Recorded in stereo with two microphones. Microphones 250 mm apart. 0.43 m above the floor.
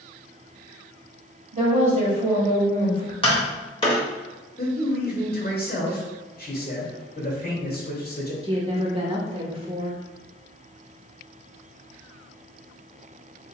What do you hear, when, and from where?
1.5 s a woman speaking: 25° right (ahead or behind), 1.9 m
3.2 s tapping: 20° left (ahead or behind), 1.0 m
4.6 s a man speaking: 35° left (ahead or behind), 1.5 m
8.4 s a woman speaking: 20° right (ahead or behind), 0.9 m